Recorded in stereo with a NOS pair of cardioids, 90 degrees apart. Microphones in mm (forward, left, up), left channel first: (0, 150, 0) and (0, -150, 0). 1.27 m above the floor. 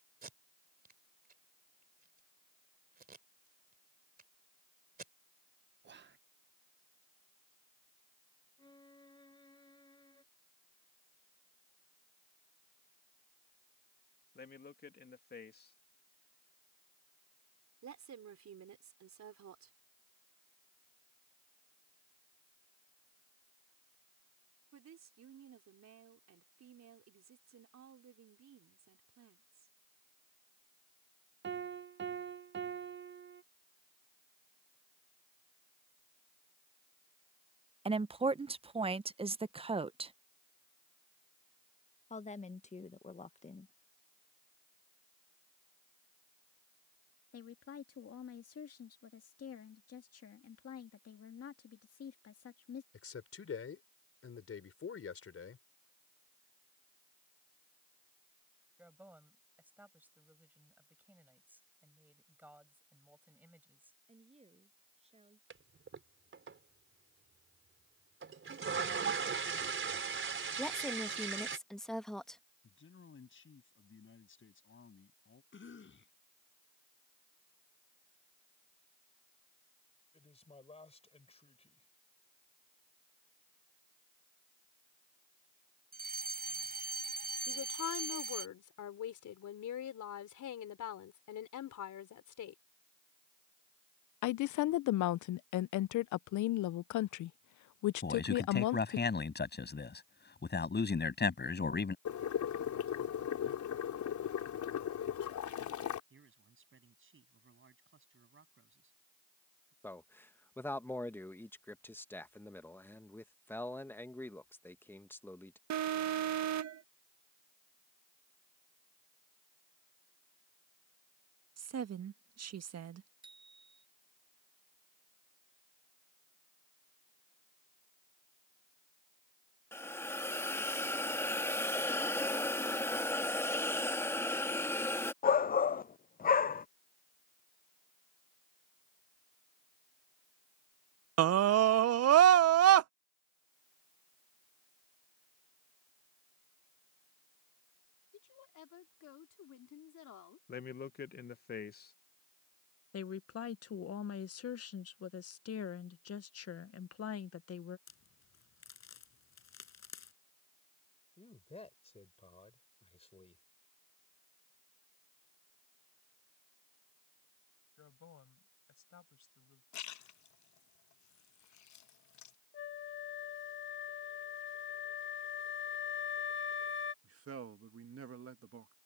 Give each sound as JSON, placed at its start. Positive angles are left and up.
{"t": 0.2, "sound": "tape being pulled", "azimuth_deg": -30}
{"t": 5.8, "sound": "whispering", "azimuth_deg": -35}
{"t": 8.6, "sound": "a violin", "azimuth_deg": 15}
{"t": 14.3, "sound": "a man speaking", "azimuth_deg": 30}
{"t": 17.8, "sound": "a woman speaking", "azimuth_deg": -60}
{"t": 24.7, "sound": "a woman speaking", "azimuth_deg": -55}
{"t": 31.4, "sound": "a piano", "azimuth_deg": -35}
{"t": 37.9, "sound": "a woman speaking", "azimuth_deg": -20}
{"t": 42.1, "sound": "a woman speaking", "azimuth_deg": 20}
{"t": 47.3, "sound": "a woman speaking", "azimuth_deg": 50}
{"t": 52.9, "sound": "a man speaking", "azimuth_deg": 45}
{"t": 58.8, "sound": "a woman speaking", "azimuth_deg": -5}
{"t": 64.1, "sound": "a woman speaking", "azimuth_deg": -20}
{"t": 65.5, "sound": "a toilet flushing", "azimuth_deg": -40}
{"t": 70.6, "sound": "a woman speaking", "azimuth_deg": 0}
{"t": 72.6, "sound": "a man speaking", "azimuth_deg": 40}
{"t": 75.5, "sound": "a cough", "azimuth_deg": 35}
{"t": 80.1, "sound": "a man speaking", "azimuth_deg": 20}
{"t": 85.9, "sound": "a fire alarm", "azimuth_deg": -30}
{"t": 87.5, "sound": "a woman speaking", "azimuth_deg": 65}
{"t": 94.2, "sound": "a woman speaking", "azimuth_deg": 70}
{"t": 98.0, "sound": "a man speaking", "azimuth_deg": 30}
{"t": 102.0, "sound": "boiling", "azimuth_deg": 65}
{"t": 106.1, "sound": "a man speaking", "azimuth_deg": -40}
{"t": 109.8, "sound": "a man speaking", "azimuth_deg": 5}
{"t": 115.7, "sound": "an alarm", "azimuth_deg": -60}
{"t": 121.6, "sound": "a woman speaking", "azimuth_deg": -50}
{"t": 123.2, "sound": "a bicycle bell", "azimuth_deg": -15}
{"t": 129.7, "sound": "a hiss", "azimuth_deg": 10}
{"t": 135.2, "sound": "a shout", "azimuth_deg": 30}
{"t": 141.2, "sound": "a scream", "azimuth_deg": -50}
{"t": 148.1, "sound": "a woman speaking", "azimuth_deg": 65}
{"t": 150.5, "sound": "a man speaking", "azimuth_deg": 30}
{"t": 152.9, "sound": "a woman speaking", "azimuth_deg": 50}
{"t": 157.9, "sound": "a crack", "azimuth_deg": 55}
{"t": 161.2, "sound": "a man speaking", "azimuth_deg": 20}
{"t": 167.8, "sound": "a woman speaking", "azimuth_deg": 55}
{"t": 169.7, "sound": "a splash", "azimuth_deg": 65}
{"t": 172.5, "sound": "a flute", "azimuth_deg": 40}
{"t": 177.0, "sound": "a man speaking", "azimuth_deg": -45}